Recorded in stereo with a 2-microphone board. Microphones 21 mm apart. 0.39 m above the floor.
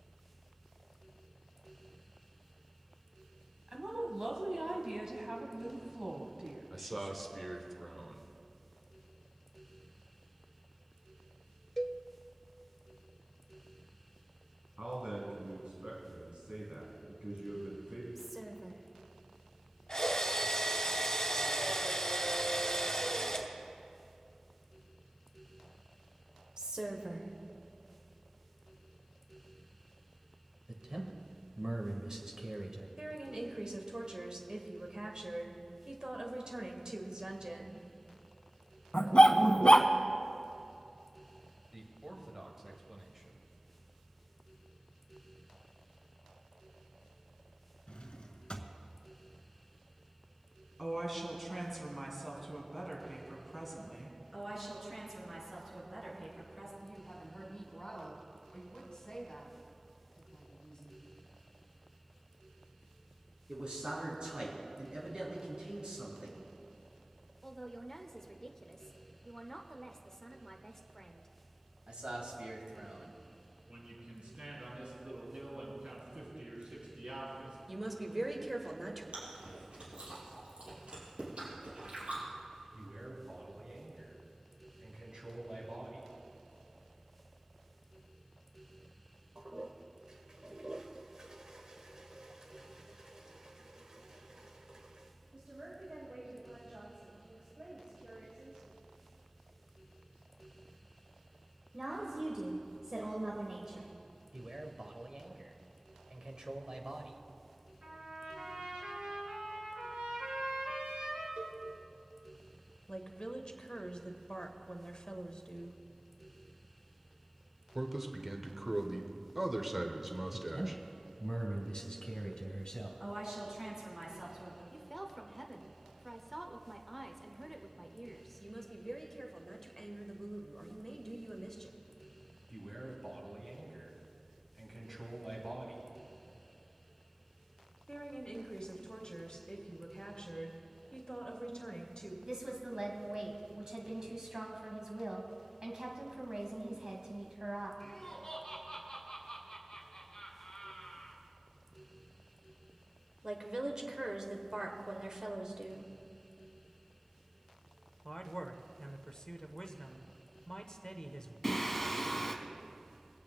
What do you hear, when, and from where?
3.7 s a woman speaking: 30° right (ahead or behind), 2 m
6.7 s a man speaking: centre (ahead or behind), 1.3 m
11.8 s a cowbell: 15° left (ahead or behind), 0.7 m
14.8 s a man speaking: 70° right (ahead or behind), 4 m
18.1 s a woman speaking: 5° right (ahead or behind), 1.3 m
19.9 s a drill: 35° left (ahead or behind), 2 m
26.6 s a woman speaking: 45° right (ahead or behind), 1.4 m
30.7 s a man speaking: 30° right (ahead or behind), 1.9 m
33.0 s a woman speaking: 40° right (ahead or behind), 1.5 m
38.9 s a dog barking: 70° left (ahead or behind), 0.8 m
41.7 s a man speaking: 10° right (ahead or behind), 1.7 m
47.9 s a drawer: 65° left (ahead or behind), 1.0 m
50.8 s a woman speaking: 5° left (ahead or behind), 3 m
54.3 s a woman speaking: 5° right (ahead or behind), 4.5 m
56.8 s a woman speaking: 40° left (ahead or behind), 3 m
63.5 s a man speaking: 50° right (ahead or behind), 4 m
67.4 s a man speaking: 20° left (ahead or behind), 0.9 m
71.9 s a man speaking: 60° right (ahead or behind), 3 m
73.7 s a man speaking: 60° right (ahead or behind), 4.5 m
77.7 s a woman speaking: 5° right (ahead or behind), 1.4 m
79.1 s chewing: 70° right (ahead or behind), 5 m
82.7 s a man speaking: 50° right (ahead or behind), 3.5 m
89.3 s a toilet flushing: 35° right (ahead or behind), 1.2 m
95.3 s a woman speaking: 50° right (ahead or behind), 2.5 m
101.7 s a woman speaking: 20° right (ahead or behind), 1.4 m
104.3 s a man speaking: 40° right (ahead or behind), 1.3 m
107.8 s a trumpet: 65° right (ahead or behind), 4.5 m
111.4 s a cowbell: 70° right (ahead or behind), 2.5 m
112.9 s a woman speaking: 50° left (ahead or behind), 1.2 m
117.8 s a man speaking: 15° right (ahead or behind), 1.1 m
120.3 s a man speaking: 50° left (ahead or behind), 2.5 m
123.0 s a woman speaking: 25° right (ahead or behind), 4 m
124.7 s a woman speaking: centre (ahead or behind), 1.0 m
128.4 s a woman speaking: 15° left (ahead or behind), 1.6 m
132.5 s a man speaking: 5° left (ahead or behind), 3 m
137.9 s a woman speaking: 40° left (ahead or behind), 1.9 m
142.3 s a woman speaking: 30° right (ahead or behind), 2 m
147.8 s laughter: 35° left (ahead or behind), 3 m
153.2 s a woman speaking: 40° right (ahead or behind), 1.3 m
158.1 s a man speaking: 35° left (ahead or behind), 1.0 m
161.4 s singing: 10° left (ahead or behind), 1.1 m